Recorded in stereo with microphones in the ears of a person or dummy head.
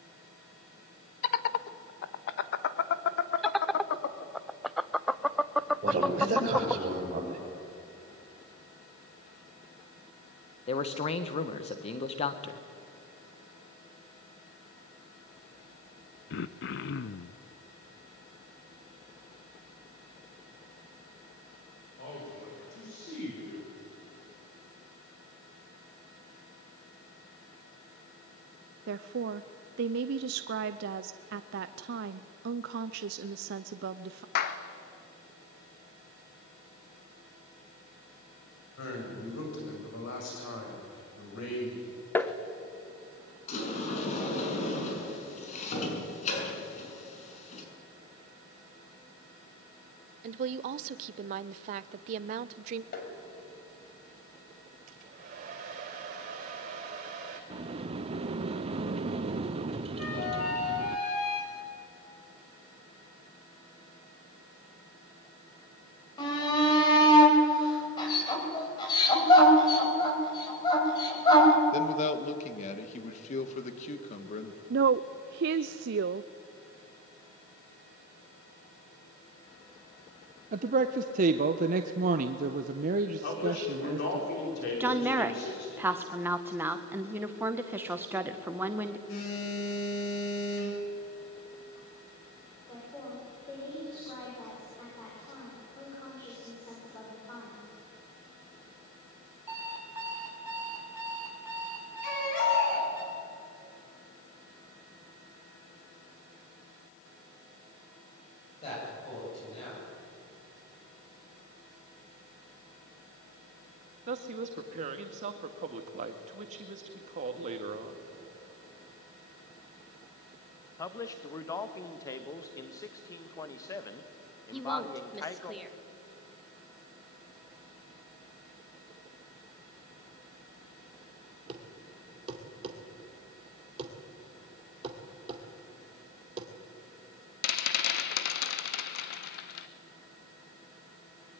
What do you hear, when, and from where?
1.2 s laughter: 50° left (ahead or behind), 1.2 m; by 4.3 s 65° left (ahead or behind), 2 m
3.4 s laughter: centre (ahead or behind), 0.9 m
5.8 s a man speaking: 50° right (ahead or behind), 7 m
10.7 s a man speaking: 35° left (ahead or behind), 1.5 m
16.3 s throat clearing: 60° left (ahead or behind), 0.7 m
22.0 s a man speaking: 60° left (ahead or behind), 6.5 m
28.9 s a woman speaking: 65° right (ahead or behind), 0.6 m
34.4 s a clap: 60° left (ahead or behind), 1.6 m
38.8 s a man speaking: 75° left (ahead or behind), 8.5 m
42.1 s tapping: 10° left (ahead or behind), 1.3 m
43.5 s a sliding door: 45° left (ahead or behind), 6 m
50.2 s a woman speaking: 45° right (ahead or behind), 0.6 m
52.9 s tapping: 60° left (ahead or behind), 4.5 m
54.9 s a hair dryer: 50° right (ahead or behind), 2 m
57.5 s a sliding door: 35° right (ahead or behind), 0.7 m
60.0 s a flute: 55° left (ahead or behind), 9 m
66.2 s a shout: 30° left (ahead or behind), 7 m
71.7 s a man speaking: 45° left (ahead or behind), 1.9 m
74.7 s a woman speaking: 55° right (ahead or behind), 0.5 m
80.5 s a man speaking: 50° right (ahead or behind), 1.0 m
83.2 s a man speaking: 60° left (ahead or behind), 6 m
84.8 s a woman speaking: 10° right (ahead or behind), 1.7 m
89.1 s a phone buzzing: 90° left, 9 m
92.7 s a woman speaking: 25° left (ahead or behind), 7 m
99.5 s an alarm clock: 15° right (ahead or behind), 6.5 m
102.0 s a baby crying: 50° left (ahead or behind), 10 m
108.6 s a man speaking: 40° left (ahead or behind), 9.5 m
114.1 s a woman speaking: 45° right (ahead or behind), 2.0 m
120.8 s a man speaking: 20° left (ahead or behind), 1.4 m
124.5 s a woman speaking: 5° left (ahead or behind), 2.5 m
131.5 s a thud: 35° right (ahead or behind), 1.9 m
137.4 s a rattle: 60° left (ahead or behind), 1.2 m